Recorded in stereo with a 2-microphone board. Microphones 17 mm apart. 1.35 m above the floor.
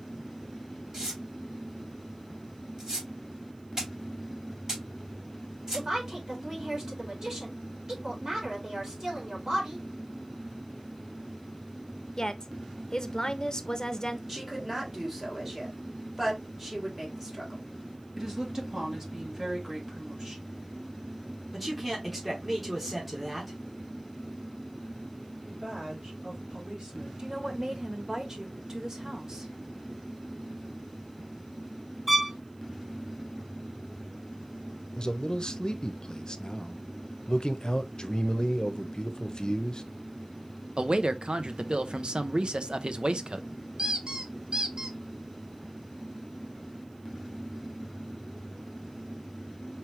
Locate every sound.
0.9 s tearing paper: 35° right (ahead or behind), 3.5 m
5.7 s a woman speaking: 40° right (ahead or behind), 3 m
12.2 s a woman speaking: 45° left (ahead or behind), 0.7 m
14.3 s a woman speaking: 20° right (ahead or behind), 3 m
18.2 s a woman speaking: 35° right (ahead or behind), 2.5 m
21.5 s a man speaking: 5° right (ahead or behind), 1.9 m
25.5 s a woman speaking: 60° right (ahead or behind), 2.5 m
27.2 s a woman speaking: 30° right (ahead or behind), 1.2 m
32.1 s a violin: 10° right (ahead or behind), 0.8 m
34.9 s a man speaking: 50° left (ahead or behind), 0.7 m
40.8 s a man speaking: 75° right (ahead or behind), 0.6 m
43.8 s a squeak: 55° right (ahead or behind), 0.7 m